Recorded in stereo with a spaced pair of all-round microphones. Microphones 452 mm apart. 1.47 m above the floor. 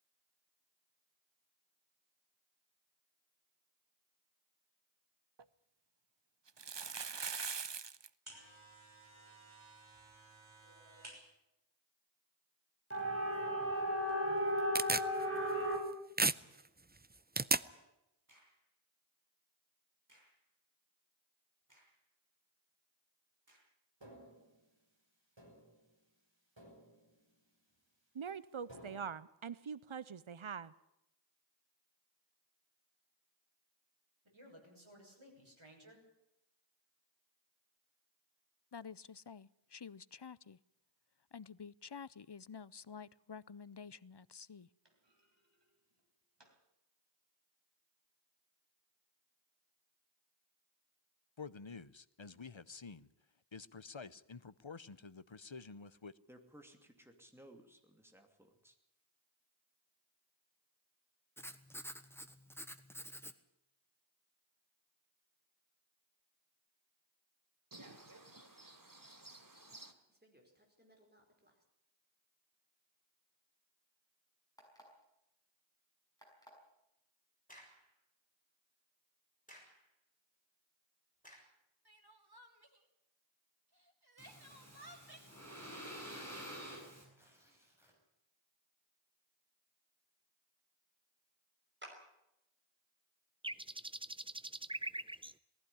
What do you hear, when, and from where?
5.4 s crumpling: 60° right (ahead or behind), 0.7 m
8.3 s a buzzer: 80° right, 6 m
12.9 s a siren: 30° right (ahead or behind), 6 m; by 15.8 s 25° right (ahead or behind), 7.5 m
14.8 s tearing paper: 20° right (ahead or behind), 0.5 m
18.3 s a crack: 40° right (ahead or behind), 9 m
24.0 s tapping: 70° right (ahead or behind), 6 m
28.1 s a woman speaking: 80° right, 0.7 m
34.2 s a man speaking: 80° right, 6.5 m
38.7 s a woman speaking: 60° left (ahead or behind), 0.6 m
44.9 s a clunk: 60° right (ahead or behind), 3.5 m
51.4 s a man speaking: 70° left (ahead or behind), 0.8 m
56.3 s a man speaking: 5° right (ahead or behind), 2.5 m
61.4 s writing: 5° left (ahead or behind), 1.2 m
67.7 s a bird: 45° right (ahead or behind), 2.0 m
70.1 s a woman speaking: 20° right (ahead or behind), 5 m
74.6 s an alarm clock: 10° left (ahead or behind), 6 m
77.5 s a crack: 15° left (ahead or behind), 7 m
81.8 s crying: 50° right (ahead or behind), 2.5 m
84.2 s breathing: 30° right (ahead or behind), 7.5 m
87.2 s tearing paper: 5° right (ahead or behind), 7 m
91.8 s a clap: 25° right (ahead or behind), 5.5 m
93.4 s a bird: 10° right (ahead or behind), 0.5 m